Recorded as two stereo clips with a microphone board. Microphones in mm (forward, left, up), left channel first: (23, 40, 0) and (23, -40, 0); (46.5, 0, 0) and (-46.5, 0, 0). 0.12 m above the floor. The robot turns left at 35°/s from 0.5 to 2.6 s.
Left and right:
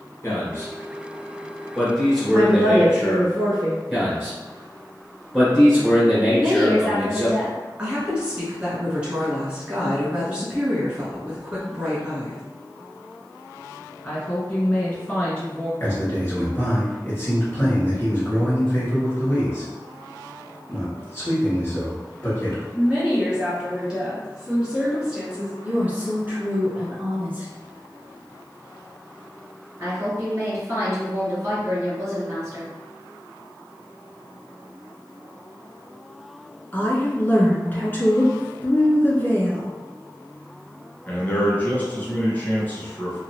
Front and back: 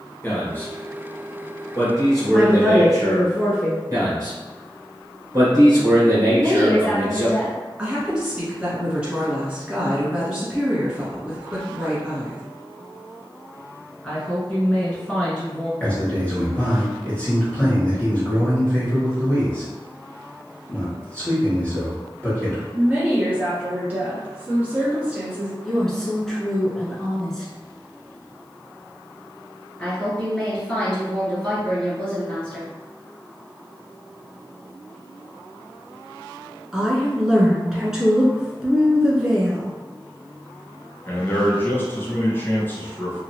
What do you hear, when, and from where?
0.2 s a man speaking: 60° left, 1.8 m; by 3.3 s 15° right, 1.8 m
2.3 s a woman speaking: 90° right, 1.3 m; by 3.8 s 100° right, 1.3 m
3.9 s a man speaking: 170° right, 1.6 m
6.3 s a woman speaking: 5° right, 1.1 m
7.8 s a woman speaking: 125° right, 1.1 m
14.0 s a woman speaking: 55° left, 1.1 m
15.8 s a man speaking: 65° left, 1.9 m
22.7 s a woman speaking: 145° right, 1.6 m
25.6 s a woman speaking: 75° right, 1.2 m
29.8 s a woman speaking: 70° right, 1.9 m
36.7 s a woman speaking: 105° left, 1.1 m
41.1 s a man speaking: 40° left, 1.3 m